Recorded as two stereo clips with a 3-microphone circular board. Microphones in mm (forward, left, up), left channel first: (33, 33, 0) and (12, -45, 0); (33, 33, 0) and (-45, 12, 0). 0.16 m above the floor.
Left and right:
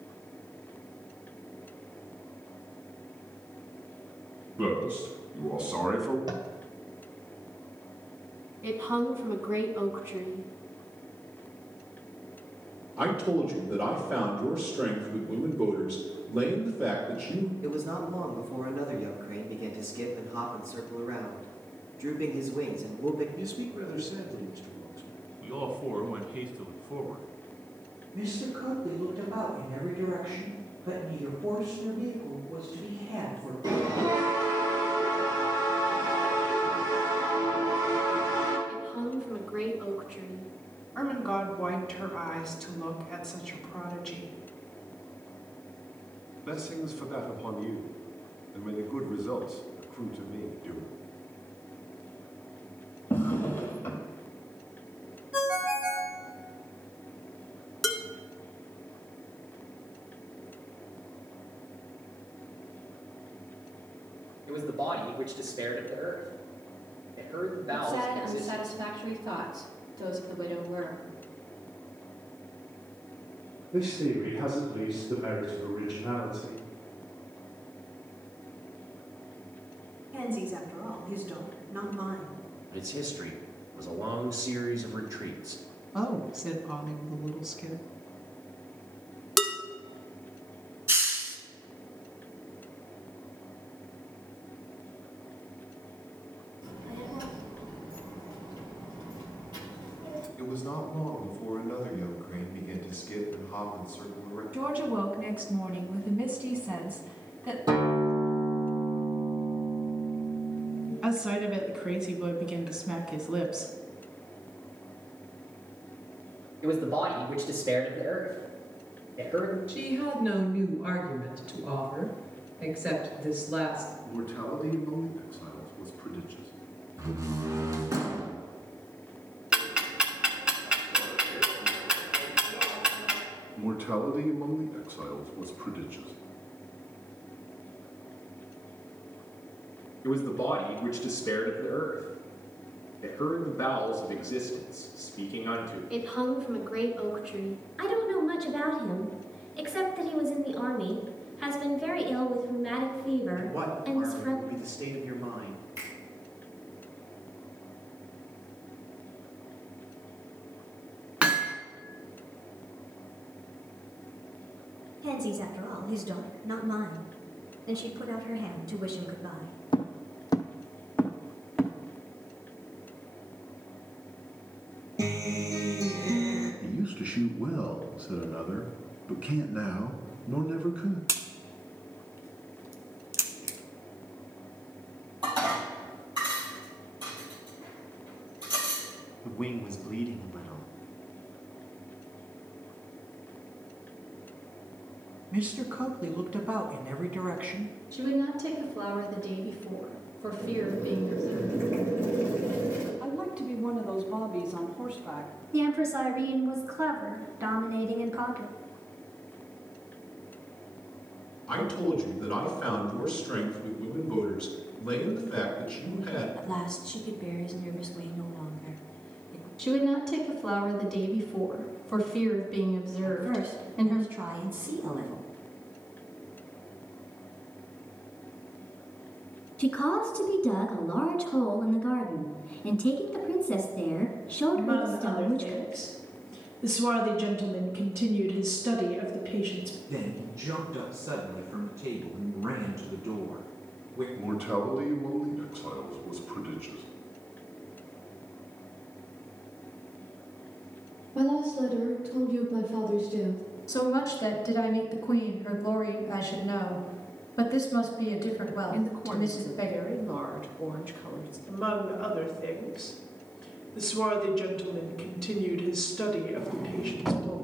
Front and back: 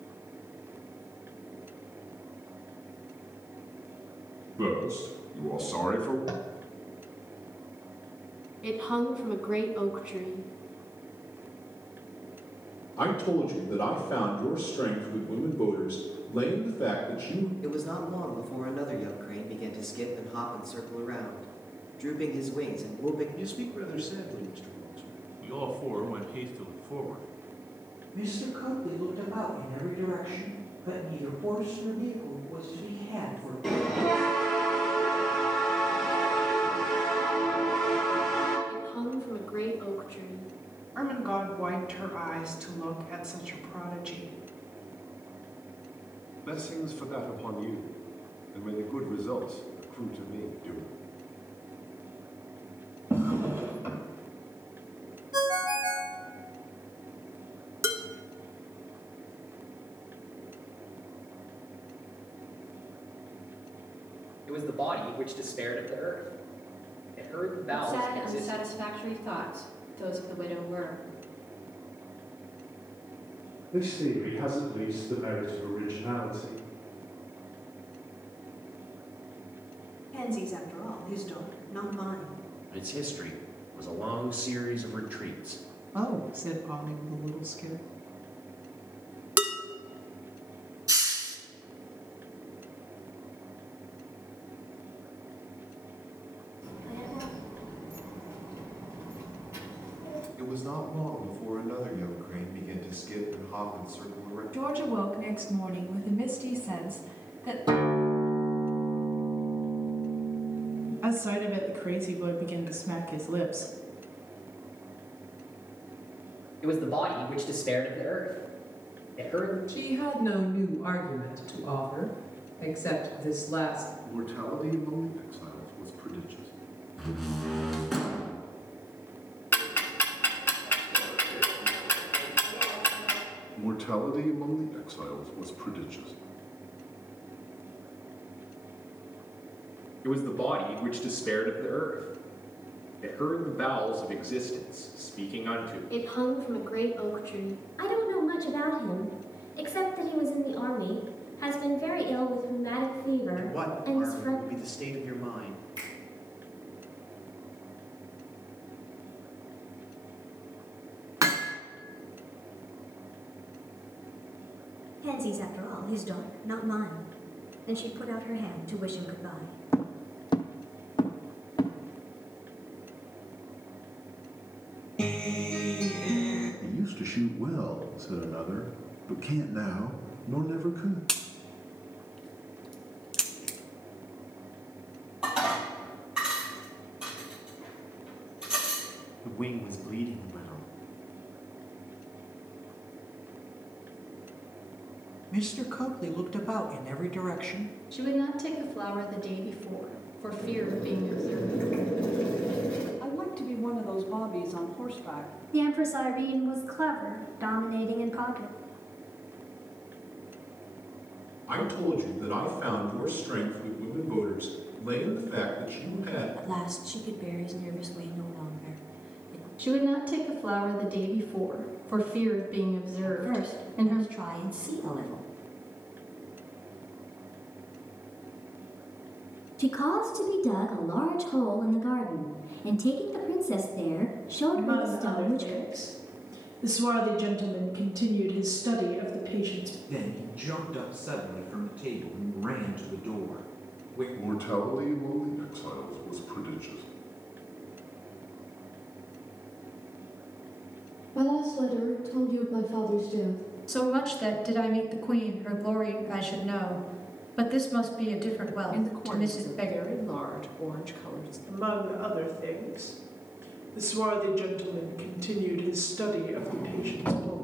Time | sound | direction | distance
4.6 | a man speaking | 155° right | 1.6 m
6.3 | tapping | 135° right | 1.0 m
8.6 | a woman speaking | 105° right | 1.3 m
13.0 | a man speaking | 45° right | 3 m
17.6 | a man speaking | 70° right | 2.5 m
23.4 | a man speaking | 90° right | 2 m
25.4 | a man speaking | 135° right | 1.1 m
28.1 | a man speaking | 130° right | 2.5 m
33.6 | a bell | 70° right | 2 m
38.7 | a woman speaking | 30° right | 1.9 m
41.0 | a woman speaking | 140° left | 1.7 m
46.4 | a man speaking | 30° right | 1.4 m
53.1 | a drawer | 135° left | 1.5 m
55.3 | a ringtone | 175° right | 2.5 m
57.8 | dishes clattering | 160° left | 1.1 m
64.5 | a man speaking | 95° right | 2.5 m
67.7 | a woman speaking | 105° right | 3 m
73.7 | a man speaking | 120° right | 3 m
80.1 | a woman speaking | 50° right | 2 m
82.7 | a man speaking | 105° right | 1.8 m
85.9 | a woman speaking | straight behind | 1.1 m
89.4 | dishes clattering | 160° left | 0.7 m
90.9 | a hiss | 155° right | 1.1 m
96.6 | a child speaking | 110° right | 2.5 m
100.4 | a man speaking | 135° left | 1.8 m
104.5 | a woman speaking | 145° right | 1.5 m
107.7 | a guitar | 140° right | 2.5 m
111.0 | a woman speaking | straight behind | 1.1 m
116.6 | a man speaking | 60° right | 3 m
119.7 | a woman speaking | 35° right | 2.5 m
124.0 | a man speaking | 135° left | 2.0 m
127.0 | a door slam | 75° right | 1.1 m
129.5 | ticking | 30° right | 1.2 m
133.6 | a man speaking | 60° right | 1.6 m
140.0 | a man speaking | 75° left | 1.7 m
145.9 | a woman speaking | 25° right | 1.8 m
147.8 | a woman speaking | 20° right | 2 m
153.4 | a man speaking | 75° right | 2 m
155.8 | a finger snap | 155° right | 3 m
161.2 | hammering | 175° right | 1.1 m
165.0 | a woman speaking | 120° right | 1.8 m
169.7 | footsteps | 75° left | 0.5 m
175.0 | a guitar | 65° right | 1.2 m
176.6 | a man speaking | 170° right | 1.3 m
181.1 | a crack | 65° right | 0.7 m
185.2 | dishes clattering | 85° right | 2.5 m
189.2 | a man speaking | 20° left | 1.1 m
195.3 | a man speaking | 60° right | 1.1 m
197.9 | a woman speaking | 70° right | 2.5 m
200.4 | boiling | 60° right | 2.5 m
203.0 | a woman speaking | 45° right | 1.5 m
205.5 | a woman speaking | 135° right | 1.3 m
211.5 | a man speaking | 150° left | 2 m
216.4 | a woman speaking | 125° left | 1.2 m
219.6 | a woman speaking | 150° left | 1.8 m
223.0 | a woman speaking | 120° right | 1.4 m
229.6 | a woman speaking | 5° left | 1.9 m
234.6 | a woman speaking | 145° right | 1.8 m
239.9 | a man speaking | 105° right | 1.3 m
244.2 | a man speaking | 40° right | 3 m
251.2 | a woman speaking | 40° right | 2.5 m
253.7 | a woman speaking | 100° left | 1.6 m
258.7 | a woman speaking | 65° right | 1.6 m
261.5 | a woman speaking | 165° left | 1.9 m
266.4 | a sliding door | 15° right | 0.7 m